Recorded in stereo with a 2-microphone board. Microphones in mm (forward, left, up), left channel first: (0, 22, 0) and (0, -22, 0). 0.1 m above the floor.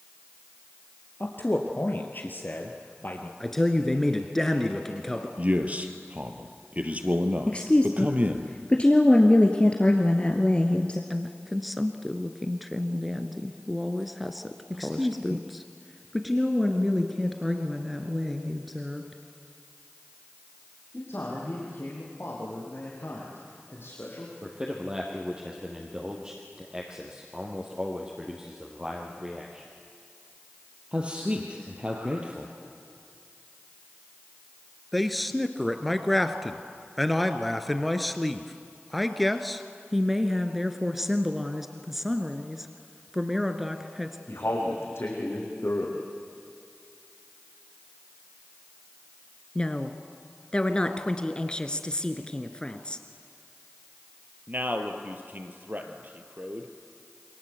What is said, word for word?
Up to a point, she said, biting. I tell you, they made a dandy-looking couple. Yes, Papa, it is well enough. Excuse but me. Come in. But you know one really can't argue in that way. It's a consumptive-looking trim dandy who always has it. Polished boots. But you know one really can't argue in that way, he observed. In time, he became the father of mankind, and special. For a fit of laughter which has been indulged to excess almost always produces a violent reaction. How sweet and how grateful. They snicker at my Grafton, and I laugh in my sleeve. I guess he may have therefore symbolized the sun rays, for Merodach has behold taken it thoroughly. No, there were not twenty anxious to see the King of France. Now look whose king's threatened, he crowed.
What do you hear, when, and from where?
1.2 s a man speaking: 50° left (ahead or behind), 2 m
3.4 s a man speaking: 10° left (ahead or behind), 1.6 m
5.4 s a man speaking: 35° right (ahead or behind), 2.5 m
7.5 s a woman speaking: 25° left (ahead or behind), 1.7 m
11.1 s a woman speaking: centre (ahead or behind), 1.2 m
14.7 s a woman speaking: centre (ahead or behind), 1.7 m
20.9 s a man speaking: 65° left (ahead or behind), 5 m
24.4 s a man speaking: 20° right (ahead or behind), 3 m
30.9 s a man speaking: 25° right (ahead or behind), 2.5 m
34.9 s a man speaking: centre (ahead or behind), 1.4 m
39.9 s a woman speaking: 5° right (ahead or behind), 1.4 m
44.3 s a man speaking: 70° left (ahead or behind), 6.5 m
49.5 s a woman speaking: 20° left (ahead or behind), 1.5 m
54.5 s a man speaking: 45° right (ahead or behind), 2.5 m